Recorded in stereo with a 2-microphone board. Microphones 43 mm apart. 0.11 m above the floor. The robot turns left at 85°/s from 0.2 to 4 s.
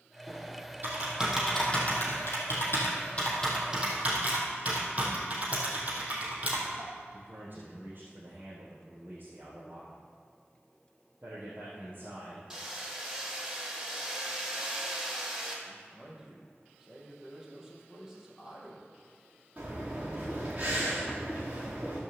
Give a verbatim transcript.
Thornton reached for the handle and released the outer lock. Better get back inside. Aren't you saying that there is no such place as idle?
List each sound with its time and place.
0.3 s typing on a keyboard: 65° right (ahead or behind), 3 m; by 6.8 s 30° right (ahead or behind), 3 m
7.1 s a man speaking: 45° right (ahead or behind), 3 m
12.5 s hammering: 20° right (ahead or behind), 2.5 m
15.7 s a man speaking: 10° right (ahead or behind), 3.5 m
19.6 s breathing: 30° right (ahead or behind), 4 m